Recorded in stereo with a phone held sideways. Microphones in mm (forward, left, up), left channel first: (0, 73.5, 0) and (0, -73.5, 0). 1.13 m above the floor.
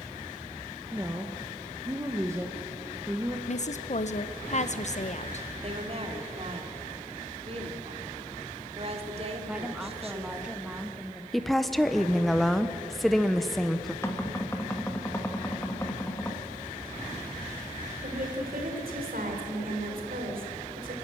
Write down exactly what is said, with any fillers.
No, you will lose it. You... Missus Poyser has her say out. They were married, fine. Really fine. Whereas the day... Write him off for a larger amount than the... He passed her evening alone, sitting in the same...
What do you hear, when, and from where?
0.9 s a woman speaking: 20° right (ahead or behind), 1.3 m
3.5 s a woman speaking: 50° left (ahead or behind), 0.8 m
5.6 s a woman speaking: 45° right (ahead or behind), 2.5 m
9.5 s a woman speaking: 5° right (ahead or behind), 1.3 m
11.3 s a woman speaking: centre (ahead or behind), 0.6 m
14.0 s knocking: 15° left (ahead or behind), 1.7 m
18.0 s a woman speaking: 75° right (ahead or behind), 3.5 m